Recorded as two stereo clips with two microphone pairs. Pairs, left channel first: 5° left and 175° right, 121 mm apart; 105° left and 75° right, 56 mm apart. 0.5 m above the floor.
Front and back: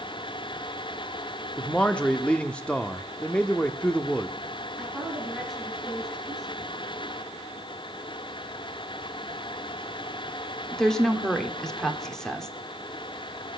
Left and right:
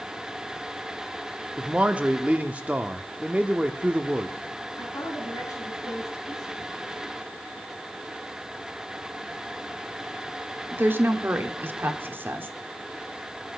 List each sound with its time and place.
1.6 s a man speaking: 65° right, 0.8 m
4.8 s a woman speaking: 85° left, 5.5 m
10.7 s a woman speaking: 80° right, 1.5 m